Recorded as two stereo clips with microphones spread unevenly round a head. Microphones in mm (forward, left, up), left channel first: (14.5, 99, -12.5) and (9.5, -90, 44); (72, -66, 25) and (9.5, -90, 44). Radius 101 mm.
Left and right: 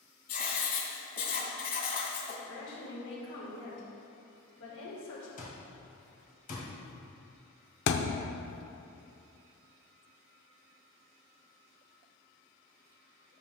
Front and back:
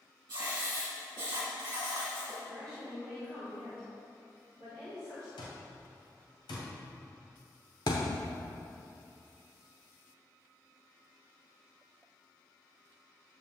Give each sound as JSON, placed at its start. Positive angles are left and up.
{"t": 0.3, "sound": "writing", "azimuth_deg": 140, "distance_m": 1.8}
{"t": 2.4, "sound": "a woman speaking", "azimuth_deg": 95, "distance_m": 3.5}
{"t": 5.4, "sound": "an alarm clock", "azimuth_deg": 35, "distance_m": 2.0}
{"t": 7.9, "sound": "a thud", "azimuth_deg": 65, "distance_m": 0.6}